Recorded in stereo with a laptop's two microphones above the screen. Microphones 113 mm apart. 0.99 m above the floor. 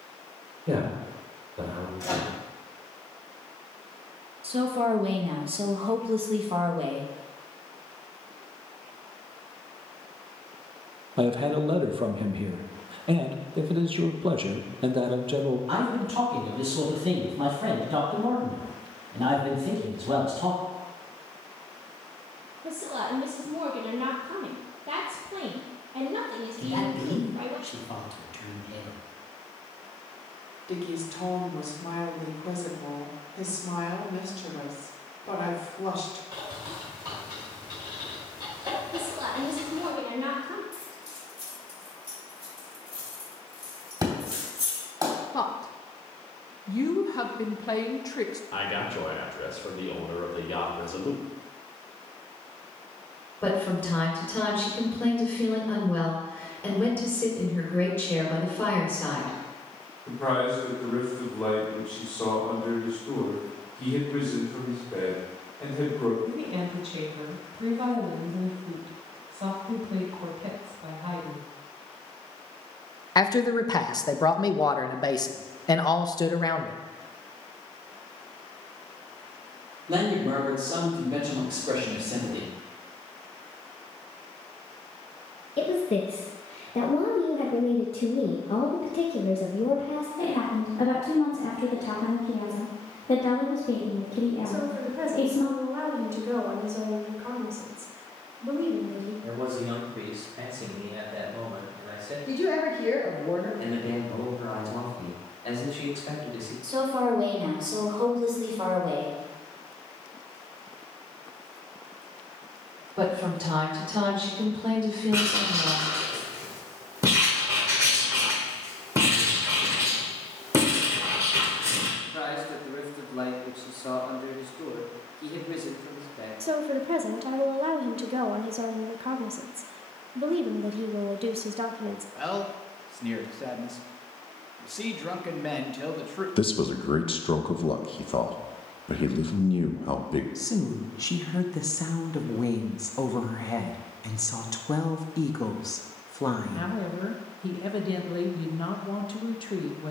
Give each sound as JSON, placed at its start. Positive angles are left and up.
{"t": 0.7, "sound": "a man speaking", "side_deg": -65, "distance_m": 3.0}
{"t": 2.0, "sound": "a microwave", "side_deg": 30, "distance_m": 1.4}
{"t": 4.4, "sound": "a woman speaking", "side_deg": -55, "distance_m": 0.8}
{"t": 11.2, "sound": "a man speaking", "side_deg": -50, "distance_m": 0.5}
{"t": 15.7, "sound": "a man speaking", "side_deg": -65, "distance_m": 3.5}
{"t": 22.6, "sound": "a woman speaking", "side_deg": -65, "distance_m": 0.7}
{"t": 26.6, "sound": "a man speaking", "side_deg": 65, "distance_m": 1.4}
{"t": 30.7, "sound": "a woman speaking", "side_deg": 70, "distance_m": 1.5}
{"t": 36.3, "sound": "a bird", "side_deg": -40, "distance_m": 3.0}
{"t": 38.9, "sound": "a woman speaking", "side_deg": -40, "distance_m": 1.6}
{"t": 40.7, "sound": "keys jangling", "side_deg": -65, "distance_m": 3.0}
{"t": 44.0, "sound": "an explosion", "side_deg": -35, "distance_m": 3.0}
{"t": 45.3, "sound": "a woman speaking", "side_deg": 35, "distance_m": 0.8}
{"t": 48.5, "sound": "a man speaking", "side_deg": 60, "distance_m": 1.7}
{"t": 53.4, "sound": "a woman speaking", "side_deg": 20, "distance_m": 3.5}
{"t": 60.1, "sound": "a man speaking", "side_deg": 20, "distance_m": 3.5}
{"t": 66.2, "sound": "a woman speaking", "side_deg": -70, "distance_m": 3.5}
{"t": 73.2, "sound": "a man speaking", "side_deg": 35, "distance_m": 0.6}
{"t": 79.9, "sound": "a man speaking", "side_deg": -55, "distance_m": 2.5}
{"t": 85.6, "sound": "a woman speaking", "side_deg": 60, "distance_m": 0.7}
{"t": 90.2, "sound": "a woman speaking", "side_deg": 75, "distance_m": 1.2}
{"t": 94.5, "sound": "a woman speaking", "side_deg": -25, "distance_m": 2.5}
{"t": 99.2, "sound": "a man speaking", "side_deg": -50, "distance_m": 1.1}
{"t": 102.3, "sound": "a woman speaking", "side_deg": 25, "distance_m": 1.4}
{"t": 103.6, "sound": "a man speaking", "side_deg": 75, "distance_m": 2.5}
{"t": 106.6, "sound": "a woman speaking", "side_deg": -45, "distance_m": 1.8}
{"t": 113.0, "sound": "a woman speaking", "side_deg": -50, "distance_m": 2.5}
{"t": 115.1, "sound": "writing", "side_deg": -25, "distance_m": 1.2}
{"t": 122.0, "sound": "a man speaking", "side_deg": 40, "distance_m": 1.7}
{"t": 126.4, "sound": "a woman speaking", "side_deg": -60, "distance_m": 0.5}
{"t": 132.2, "sound": "a man speaking", "side_deg": 0, "distance_m": 0.7}
{"t": 136.4, "sound": "a man speaking", "side_deg": 55, "distance_m": 0.5}
{"t": 140.3, "sound": "a woman speaking", "side_deg": 35, "distance_m": 0.6}
{"t": 146.5, "sound": "a woman speaking", "side_deg": 45, "distance_m": 0.7}